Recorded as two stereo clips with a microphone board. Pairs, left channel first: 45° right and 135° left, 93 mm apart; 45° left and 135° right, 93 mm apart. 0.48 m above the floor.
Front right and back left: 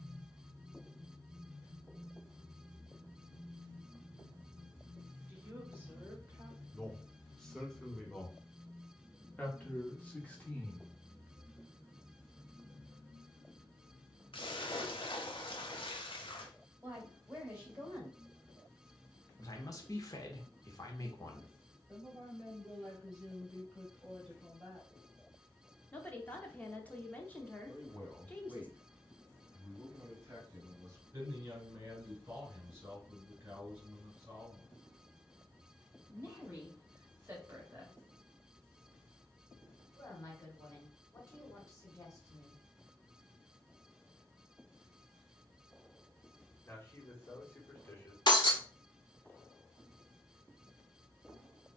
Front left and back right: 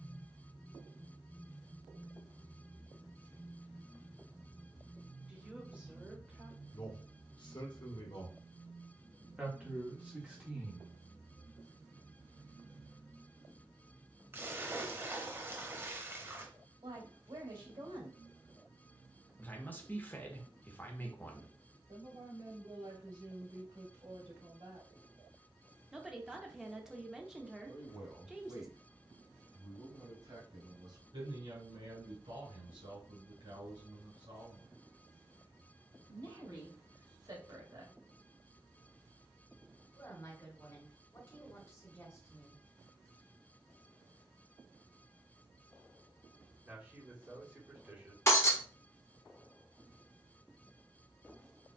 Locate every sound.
5.3 s a woman speaking: 165° left, 1.2 m
6.7 s a man speaking: 40° left, 1.2 m
9.4 s a man speaking: 85° right, 1.2 m
14.3 s a splash: 70° right, 0.8 m
16.8 s a woman speaking: 150° right, 2.5 m
19.4 s a man speaking: 15° right, 0.9 m
21.9 s a woman speaking: 135° right, 2.5 m
25.9 s a woman speaking: 65° right, 0.7 m
27.7 s a man speaking: 165° right, 2 m
31.1 s a man speaking: 160° right, 2.5 m
36.1 s a woman speaking: 170° right, 2 m
40.0 s a woman speaking: 5° right, 1.9 m
46.6 s a man speaking: 80° right, 1.4 m
48.3 s breaking glass: 15° right, 1.2 m